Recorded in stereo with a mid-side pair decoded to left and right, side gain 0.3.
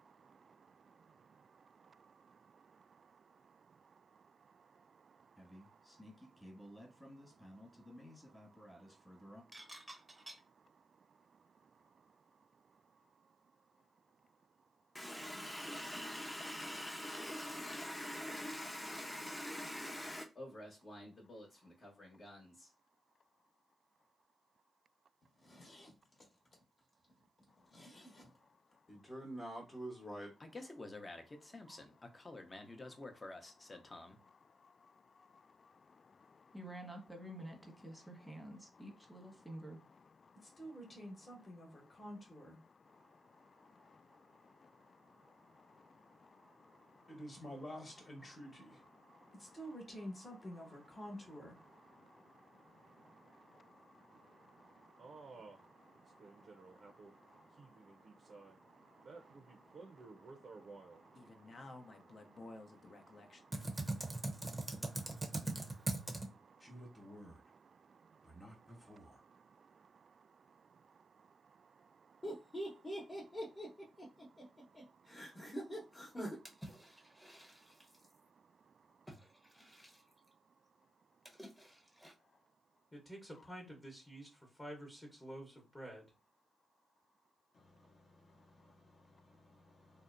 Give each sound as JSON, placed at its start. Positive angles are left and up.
{"t": 5.4, "sound": "a man speaking", "azimuth_deg": 20, "distance_m": 1.4}
{"t": 9.5, "sound": "dishes clattering", "azimuth_deg": -10, "distance_m": 0.7}
{"t": 14.9, "sound": "a running tap", "azimuth_deg": 20, "distance_m": 0.6}
{"t": 20.4, "sound": "a man speaking", "azimuth_deg": 55, "distance_m": 1.0}
{"t": 25.2, "sound": "a zipper", "azimuth_deg": 50, "distance_m": 1.0}
{"t": 28.9, "sound": "a man speaking", "azimuth_deg": 35, "distance_m": 0.9}
{"t": 30.4, "sound": "a man speaking", "azimuth_deg": 35, "distance_m": 0.7}
{"t": 36.5, "sound": "a woman speaking", "azimuth_deg": 0, "distance_m": 0.9}
{"t": 40.4, "sound": "a woman speaking", "azimuth_deg": 45, "distance_m": 1.1}
{"t": 47.1, "sound": "a man speaking", "azimuth_deg": 45, "distance_m": 1.1}
{"t": 49.3, "sound": "a woman speaking", "azimuth_deg": 40, "distance_m": 1.2}
{"t": 55.0, "sound": "a man speaking", "azimuth_deg": -60, "distance_m": 0.6}
{"t": 61.1, "sound": "a man speaking", "azimuth_deg": 55, "distance_m": 0.6}
{"t": 63.5, "sound": "typing on a keyboard", "azimuth_deg": -15, "distance_m": 0.6}
{"t": 66.6, "sound": "a man speaking", "azimuth_deg": 15, "distance_m": 1.1}
{"t": 72.2, "sound": "laughter", "azimuth_deg": 25, "distance_m": 0.9}
{"t": 76.5, "sound": "a splash", "azimuth_deg": 5, "distance_m": 0.8}
{"t": 82.9, "sound": "a man speaking", "azimuth_deg": 25, "distance_m": 0.9}
{"t": 87.5, "sound": "a microwave", "azimuth_deg": 55, "distance_m": 0.8}